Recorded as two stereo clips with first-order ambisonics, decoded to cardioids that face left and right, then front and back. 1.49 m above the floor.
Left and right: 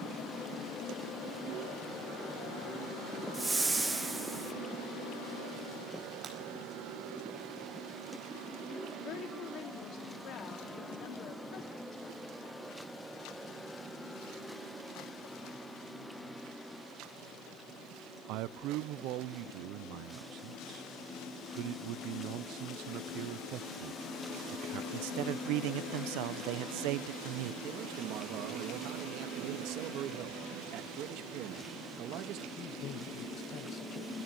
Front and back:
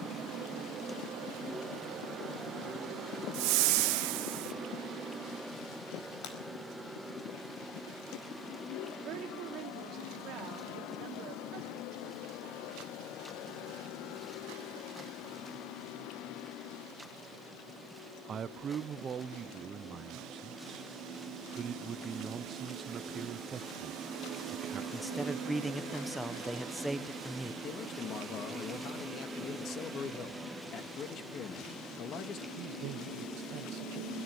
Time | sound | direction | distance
3.3 | a whoosh | 170° right | 1.1 m
6.2 | breaking glass | 30° right | 4.5 m
9.0 | a woman speaking | 140° left | 3 m
18.3 | a man speaking | 115° right | 0.7 m
24.9 | a man speaking | 90° right | 1.0 m
27.6 | a man speaking | 55° right | 1.9 m
32.6 | a man speaking | 140° left | 1.2 m